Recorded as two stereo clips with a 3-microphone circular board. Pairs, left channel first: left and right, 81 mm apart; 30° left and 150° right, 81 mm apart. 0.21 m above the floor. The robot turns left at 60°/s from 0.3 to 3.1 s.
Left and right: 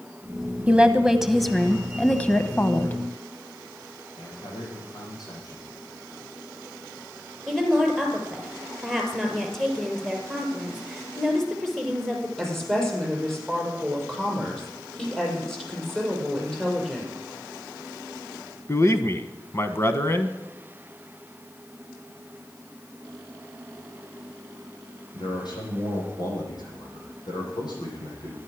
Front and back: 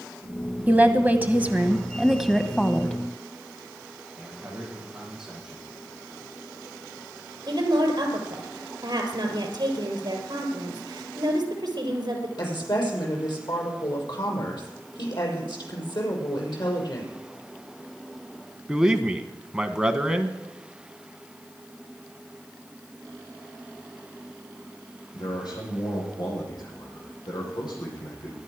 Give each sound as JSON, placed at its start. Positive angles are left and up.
{"t": 0.7, "sound": "a woman speaking", "azimuth_deg": -135, "distance_m": 1.0}
{"t": 4.2, "sound": "a man speaking", "azimuth_deg": 130, "distance_m": 7.5}
{"t": 7.5, "sound": "a woman speaking", "azimuth_deg": 175, "distance_m": 4.0}
{"t": 12.4, "sound": "a woman speaking", "azimuth_deg": 5, "distance_m": 6.0}
{"t": 18.7, "sound": "a man speaking", "azimuth_deg": 130, "distance_m": 1.4}
{"t": 25.1, "sound": "a man speaking", "azimuth_deg": 60, "distance_m": 8.5}